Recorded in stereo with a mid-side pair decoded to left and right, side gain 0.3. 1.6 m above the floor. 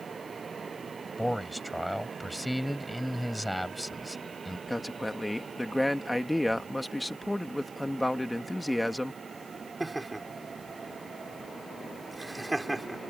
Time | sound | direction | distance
1.2 | a man speaking | straight ahead | ?
4.7 | a man speaking | 10° left | ?
9.8 | laughter | 20° right | ?